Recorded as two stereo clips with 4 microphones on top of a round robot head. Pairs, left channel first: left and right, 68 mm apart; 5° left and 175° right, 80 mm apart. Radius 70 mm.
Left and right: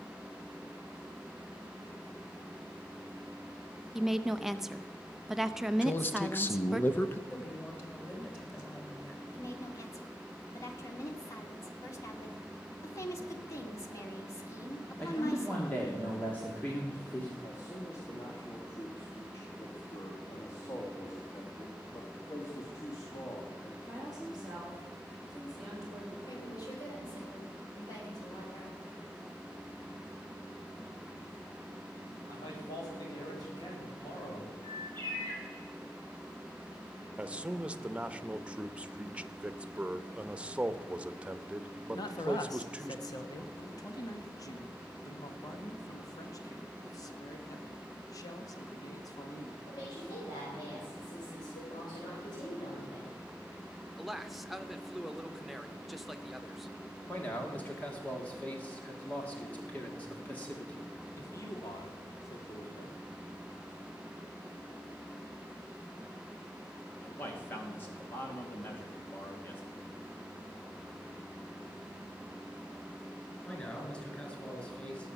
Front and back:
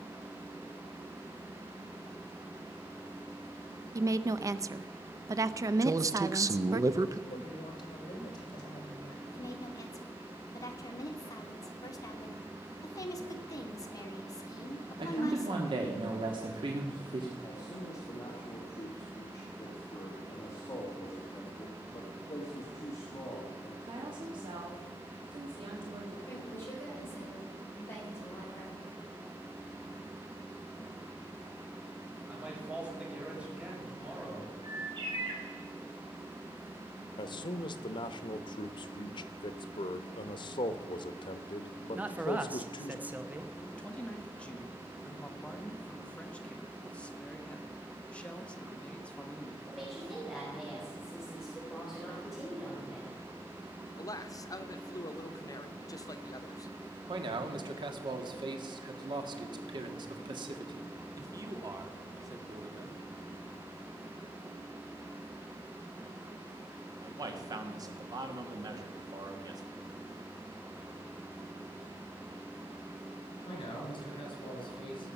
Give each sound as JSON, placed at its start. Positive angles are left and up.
{"t": 4.0, "sound": "a woman speaking", "azimuth_deg": -170, "distance_m": 0.6}
{"t": 5.8, "sound": "a man speaking", "azimuth_deg": 145, "distance_m": 0.8}
{"t": 7.3, "sound": "a woman speaking", "azimuth_deg": 30, "distance_m": 4.0}
{"t": 9.3, "sound": "a woman speaking", "azimuth_deg": 50, "distance_m": 2.0}
{"t": 15.0, "sound": "a man speaking", "azimuth_deg": 165, "distance_m": 1.6}
{"t": 17.4, "sound": "a man speaking", "azimuth_deg": 50, "distance_m": 2.0}
{"t": 23.8, "sound": "a woman speaking", "azimuth_deg": 180, "distance_m": 2.5}
{"t": 26.3, "sound": "a woman speaking", "azimuth_deg": 65, "distance_m": 4.5}
{"t": 32.3, "sound": "a man speaking", "azimuth_deg": 110, "distance_m": 5.5}
{"t": 34.6, "sound": "a bird", "azimuth_deg": 160, "distance_m": 3.0}
{"t": 37.2, "sound": "a man speaking", "azimuth_deg": -15, "distance_m": 0.9}
{"t": 42.0, "sound": "a man speaking", "azimuth_deg": 115, "distance_m": 1.1}
{"t": 43.6, "sound": "a man speaking", "azimuth_deg": 75, "distance_m": 1.7}
{"t": 49.7, "sound": "a woman speaking", "azimuth_deg": 90, "distance_m": 4.5}
{"t": 54.0, "sound": "a man speaking", "azimuth_deg": 0, "distance_m": 1.1}
{"t": 57.1, "sound": "a man speaking", "azimuth_deg": 165, "distance_m": 1.8}
{"t": 61.2, "sound": "a man speaking", "azimuth_deg": 140, "distance_m": 2.0}
{"t": 67.0, "sound": "a man speaking", "azimuth_deg": 150, "distance_m": 2.0}
{"t": 73.5, "sound": "a man speaking", "azimuth_deg": 25, "distance_m": 5.5}